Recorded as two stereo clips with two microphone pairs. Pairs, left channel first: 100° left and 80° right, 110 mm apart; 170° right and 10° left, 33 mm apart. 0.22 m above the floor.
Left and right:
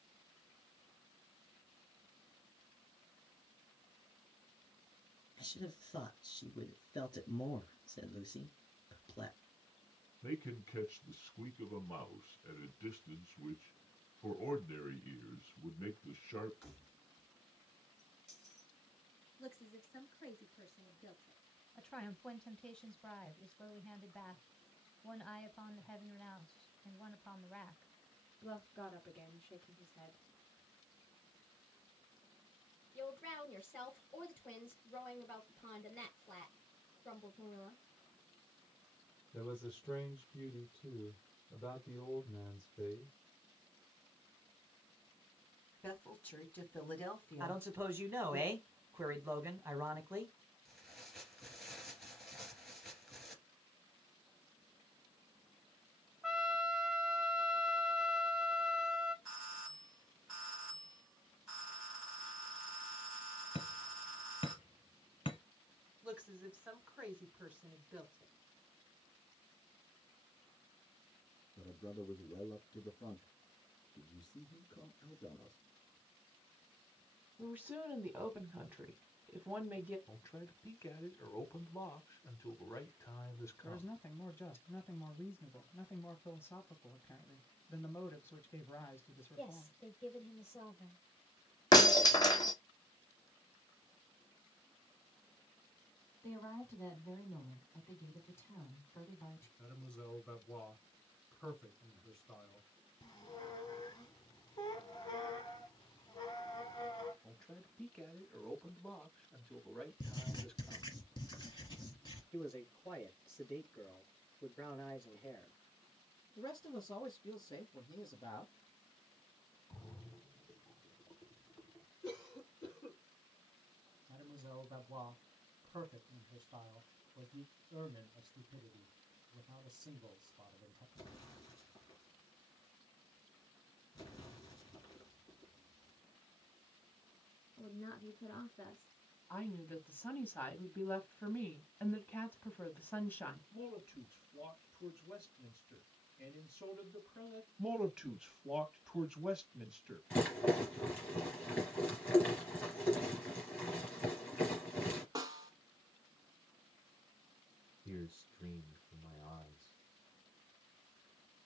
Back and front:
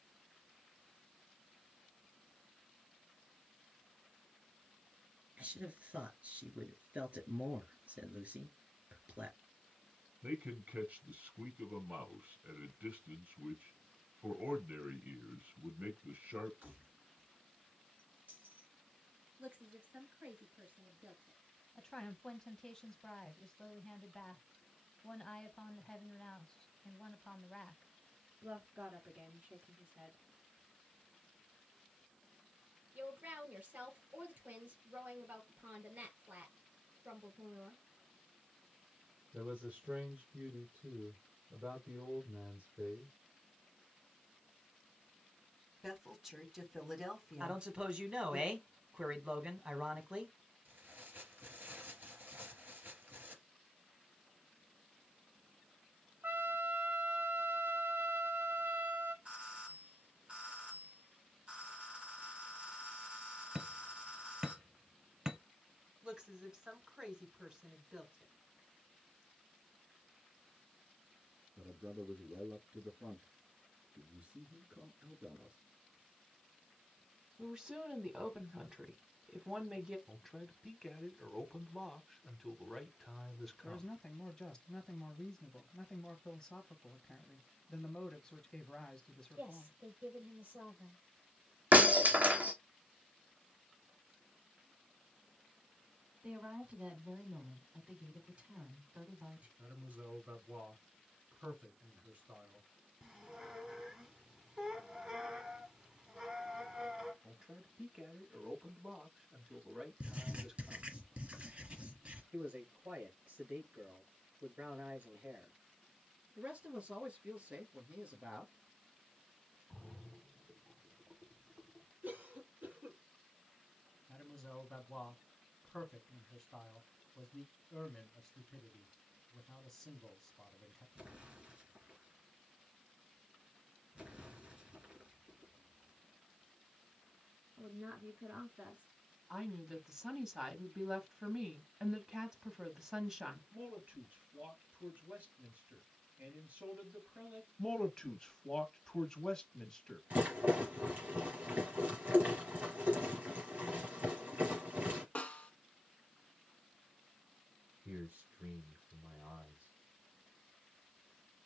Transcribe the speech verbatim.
I should have thought she would have felt it more, said Lucy, perplexed. They can catch the squeak of a mouse at a distance which, for ordinary ears, would make the sharp... Looks as if some crazy person had built it. A triumph when temptation's bribe is slowly handed back, one eye upon the heaven renounced, and one upon the rack. Bluff got up again, shaking his head. You'll drown yourself or the twins rowing about the pond in that flat, grumbled Marilla. There was a strange beauty, too, about the old man's face. Bethel Church of Philadelphia. I don't suppose you know, eh? Queried Logan, ironically. Looks as if some crazy person had built it. But her brother was well up to the front. Did you see him come out on us? We were soon in the open country, if one may get... Don't try to peek at it or open the box until the right time has come. There is nothing more just, nothing more reasonable, nothing more philosophical, apparently, than the motives which gave rise to this reform. Yes, they've given him a sovereign. They arrived at that very moment at the gate of the town, guarded by Mademoiselle Valois, perfect in her style. Don't try to peek at it or open the box until the right time has come. She was a quiet, sedate girl with brown eyes and hair. The rest of us always feel safe when he is about. Mademoiselle Valois, perfect in her style, was the ermine of stupidity, without a single spot of intelligence. I would not be put off thus. I knew that the sunny side would be left for me, and that cats preferred the sunshine. Multitudes flocked towards Westminster, and in so did the prelate. Multitudes flocked towards Westminster. Tears streamed from my eyes.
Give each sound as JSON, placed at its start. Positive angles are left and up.
{"t": 5.4, "sound": "a man speaking", "azimuth_deg": 50, "distance_m": 3.0}
{"t": 10.2, "sound": "a man speaking", "azimuth_deg": 40, "distance_m": 3.5}
{"t": 16.6, "sound": "keys jangling", "azimuth_deg": 15, "distance_m": 2.5}
{"t": 19.4, "sound": "a woman speaking", "azimuth_deg": 40, "distance_m": 4.0}
{"t": 21.8, "sound": "a woman speaking", "azimuth_deg": 170, "distance_m": 0.9}
{"t": 28.4, "sound": "a woman speaking", "azimuth_deg": 20, "distance_m": 3.0}
{"t": 32.9, "sound": "a woman speaking", "azimuth_deg": 30, "distance_m": 3.5}
{"t": 39.3, "sound": "a man speaking", "azimuth_deg": 35, "distance_m": 3.0}
{"t": 45.8, "sound": "a woman speaking", "azimuth_deg": 65, "distance_m": 1.6}
{"t": 47.4, "sound": "a man speaking", "azimuth_deg": -25, "distance_m": 1.2}
{"t": 50.6, "sound": "tearing paper", "azimuth_deg": 15, "distance_m": 2.0}
{"t": 56.2, "sound": "a trumpet", "azimuth_deg": 5, "distance_m": 0.7}
{"t": 59.2, "sound": "a doorbell", "azimuth_deg": 0, "distance_m": 2.0}
{"t": 63.5, "sound": "hammering", "azimuth_deg": 75, "distance_m": 1.2}
{"t": 66.0, "sound": "a woman speaking", "azimuth_deg": -15, "distance_m": 1.6}
{"t": 71.6, "sound": "a man speaking", "azimuth_deg": 50, "distance_m": 3.0}
{"t": 77.4, "sound": "a woman speaking", "azimuth_deg": -25, "distance_m": 1.3}
{"t": 80.1, "sound": "a man speaking", "azimuth_deg": 105, "distance_m": 1.0}
{"t": 83.6, "sound": "a man speaking", "azimuth_deg": 140, "distance_m": 1.4}
{"t": 89.4, "sound": "a woman speaking", "azimuth_deg": 35, "distance_m": 4.5}
{"t": 91.7, "sound": "breaking glass", "azimuth_deg": 45, "distance_m": 1.2}
{"t": 96.2, "sound": "a woman speaking", "azimuth_deg": 45, "distance_m": 2.0}
{"t": 99.6, "sound": "a man speaking", "azimuth_deg": 20, "distance_m": 2.5}
{"t": 103.0, "sound": "a squeak", "azimuth_deg": 70, "distance_m": 1.2}
{"t": 107.2, "sound": "a man speaking", "azimuth_deg": 25, "distance_m": 1.0}
{"t": 110.0, "sound": "writing", "azimuth_deg": 55, "distance_m": 2.5}
{"t": 112.3, "sound": "a man speaking", "azimuth_deg": 35, "distance_m": 4.0}
{"t": 116.4, "sound": "a man speaking", "azimuth_deg": 50, "distance_m": 3.0}
{"t": 119.7, "sound": "a splash", "azimuth_deg": 100, "distance_m": 1.1}
{"t": 122.0, "sound": "a cough", "azimuth_deg": 40, "distance_m": 4.5}
{"t": 124.1, "sound": "a man speaking", "azimuth_deg": -90, "distance_m": 1.6}
{"t": 130.9, "sound": "an explosion", "azimuth_deg": 60, "distance_m": 2.5}
{"t": 137.6, "sound": "a woman speaking", "azimuth_deg": 50, "distance_m": 3.0}
{"t": 139.3, "sound": "a woman speaking", "azimuth_deg": 60, "distance_m": 1.1}
{"t": 143.5, "sound": "a man speaking", "azimuth_deg": 40, "distance_m": 4.0}
{"t": 147.6, "sound": "a man speaking", "azimuth_deg": -150, "distance_m": 1.1}
{"t": 150.1, "sound": "a rattle", "azimuth_deg": 25, "distance_m": 3.5}
{"t": 155.2, "sound": "a snare drum", "azimuth_deg": -125, "distance_m": 0.8}
{"t": 157.8, "sound": "a man speaking", "azimuth_deg": 35, "distance_m": 3.0}